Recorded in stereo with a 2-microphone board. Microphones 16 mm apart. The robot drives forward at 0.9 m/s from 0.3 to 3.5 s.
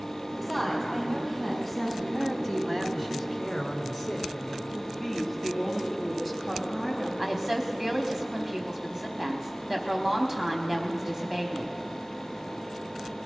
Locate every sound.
0.4 s a woman speaking: 5° left (ahead or behind), 4.5 m
2.1 s a man speaking: 20° right (ahead or behind), 1.3 m; by 4.6 s 15° right (ahead or behind), 1.9 m
4.7 s a woman speaking: 10° right (ahead or behind), 3 m
7.2 s a woman speaking: 25° right (ahead or behind), 1.0 m